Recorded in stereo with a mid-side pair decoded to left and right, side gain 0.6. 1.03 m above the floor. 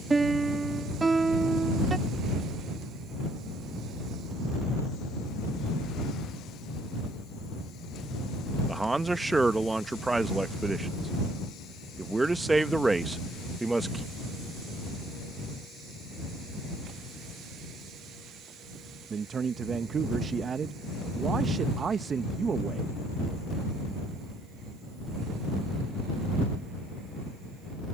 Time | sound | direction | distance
0.1 | a piano | 20° right | ?
8.7 | a man speaking | 15° right | ?
19.1 | a man speaking | 35° right | ?